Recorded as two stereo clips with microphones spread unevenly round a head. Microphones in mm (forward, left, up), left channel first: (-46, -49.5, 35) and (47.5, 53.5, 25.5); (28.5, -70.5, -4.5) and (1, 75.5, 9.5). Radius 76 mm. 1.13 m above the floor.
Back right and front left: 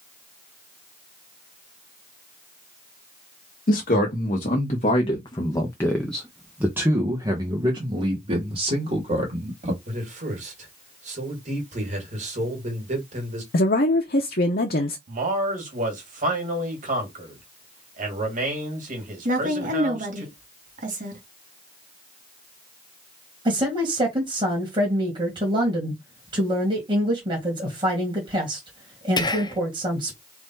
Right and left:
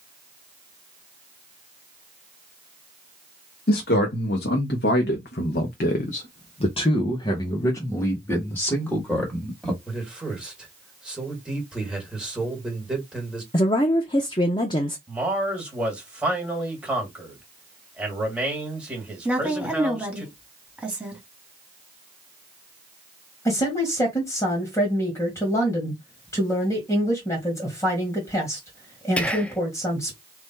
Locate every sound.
3.7 s a man speaking: 105° right, 1.5 m; by 9.8 s 10° left, 2.5 m
9.8 s a man speaking: 15° left, 2.5 m
13.5 s a woman speaking: 140° right, 0.7 m
15.1 s a man speaking: 20° left, 2.5 m
19.2 s a woman speaking: 20° left, 2.5 m
23.4 s a woman speaking: 10° right, 2.0 m
29.2 s whispering: 140° right, 0.6 m